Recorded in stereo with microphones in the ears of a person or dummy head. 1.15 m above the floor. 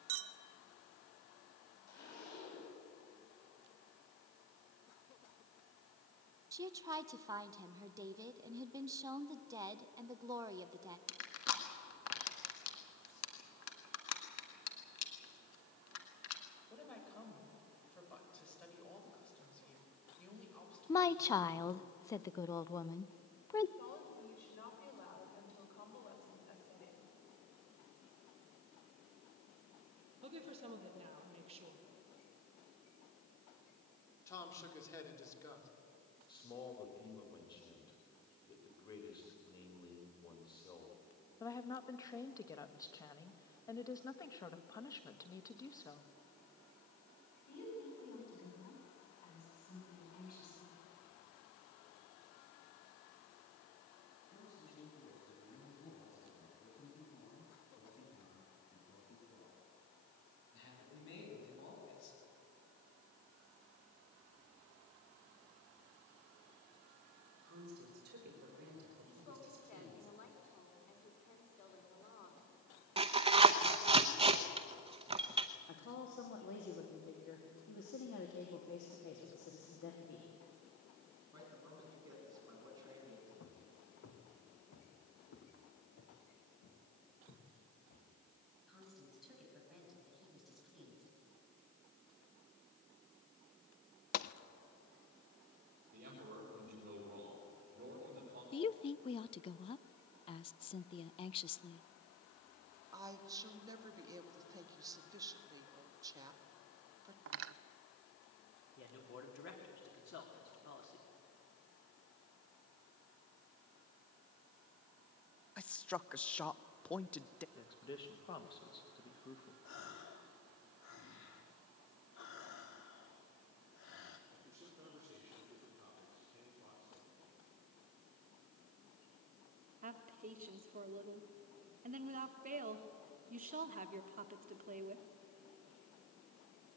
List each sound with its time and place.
0.1 s a clink: 80° right, 1.0 m
1.9 s a zipper: 60° left (ahead or behind), 7 m
6.5 s a woman speaking: 20° right (ahead or behind), 0.8 m
11.1 s crushing: 80° left, 2.0 m
16.7 s a woman speaking: centre (ahead or behind), 6 m
20.9 s a woman speaking: 20° left (ahead or behind), 0.6 m
23.8 s a woman speaking: 55° left (ahead or behind), 5 m
30.2 s a woman speaking: 35° right (ahead or behind), 2 m
34.3 s a man speaking: 10° left (ahead or behind), 3.5 m
36.3 s a man speaking: 30° left (ahead or behind), 2.5 m
41.4 s a woman speaking: 25° left (ahead or behind), 1.4 m
47.5 s a woman speaking: 50° left (ahead or behind), 6.5 m
54.3 s a man speaking: 45° left (ahead or behind), 8 m
60.5 s a man speaking: 65° left (ahead or behind), 9 m
67.4 s a woman speaking: 60° right (ahead or behind), 3.5 m
69.1 s a woman speaking: 45° left (ahead or behind), 4 m
73.0 s tearing paper: 25° right (ahead or behind), 0.8 m
75.7 s a woman speaking: 65° left (ahead or behind), 2.5 m
81.3 s a man speaking: 25° right (ahead or behind), 8.5 m
83.4 s footsteps: 65° left (ahead or behind), 3 m; by 88.2 s 50° left (ahead or behind), 4 m
88.7 s a woman speaking: 5° right (ahead or behind), 6.5 m
94.1 s a gunshot: 50° left (ahead or behind), 0.8 m
95.9 s a man speaking: 50° right (ahead or behind), 4.5 m
98.5 s a woman speaking: 20° left (ahead or behind), 0.6 m
102.9 s a woman speaking: 25° right (ahead or behind), 2 m
107.3 s cutlery clinking: 65° right (ahead or behind), 0.5 m
108.8 s a man speaking: 65° left (ahead or behind), 3 m
115.6 s a man speaking: 10° left (ahead or behind), 0.5 m
117.5 s a man speaking: 30° left (ahead or behind), 1.3 m
119.7 s a gasp: 70° left (ahead or behind), 1.9 m
124.3 s a man speaking: 20° right (ahead or behind), 4.5 m
129.8 s a woman speaking: 40° right (ahead or behind), 1.1 m